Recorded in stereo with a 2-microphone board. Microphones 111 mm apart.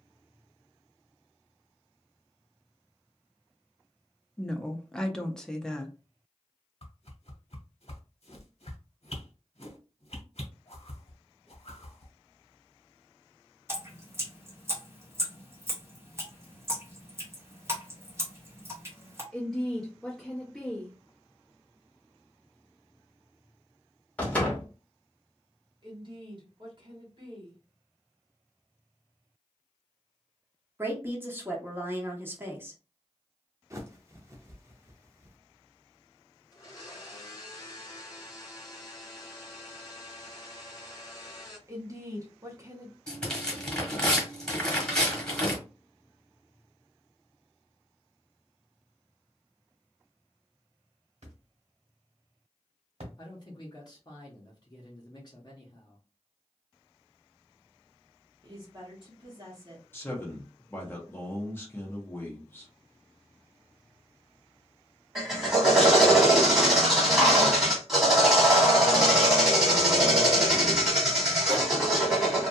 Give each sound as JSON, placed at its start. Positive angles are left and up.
{"t": 4.4, "sound": "a woman speaking", "side_deg": 5, "distance_m": 0.5}
{"t": 6.8, "sound": "a whoosh", "side_deg": 65, "distance_m": 0.8}
{"t": 13.7, "sound": "dripping", "side_deg": -25, "distance_m": 1.0}
{"t": 19.3, "sound": "a woman speaking", "side_deg": 0, "distance_m": 0.9}
{"t": 24.2, "sound": "a door slam", "side_deg": 15, "distance_m": 1.0}
{"t": 25.8, "sound": "a woman speaking", "side_deg": -45, "distance_m": 1.5}
{"t": 30.8, "sound": "a woman speaking", "side_deg": -20, "distance_m": 0.9}
{"t": 33.7, "sound": "a bird", "side_deg": -25, "distance_m": 0.6}
{"t": 36.5, "sound": "a blender", "side_deg": 30, "distance_m": 1.1}
{"t": 41.7, "sound": "a woman speaking", "side_deg": -30, "distance_m": 0.7}
{"t": 43.1, "sound": "tearing paper", "side_deg": 10, "distance_m": 1.3}
{"t": 51.2, "sound": "a thud", "side_deg": -70, "distance_m": 1.1}
{"t": 53.2, "sound": "a man speaking", "side_deg": 35, "distance_m": 0.9}
{"t": 58.4, "sound": "a woman speaking", "side_deg": -45, "distance_m": 1.0}
{"t": 59.9, "sound": "a man speaking", "side_deg": 20, "distance_m": 1.0}
{"t": 65.2, "sound": "a drill", "side_deg": -5, "distance_m": 1.6}
{"t": 71.5, "sound": "a microwave", "side_deg": -60, "distance_m": 1.0}